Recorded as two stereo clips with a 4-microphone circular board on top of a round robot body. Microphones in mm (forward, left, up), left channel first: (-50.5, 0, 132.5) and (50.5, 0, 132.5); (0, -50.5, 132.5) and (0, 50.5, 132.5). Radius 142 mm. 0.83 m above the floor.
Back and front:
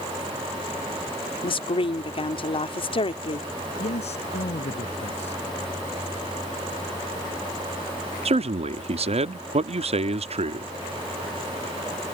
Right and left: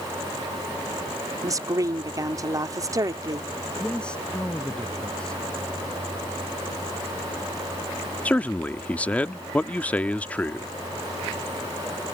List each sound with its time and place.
1.4 s a woman speaking: 145° left
3.8 s a man speaking: 170° right
8.2 s a man speaking: 15° right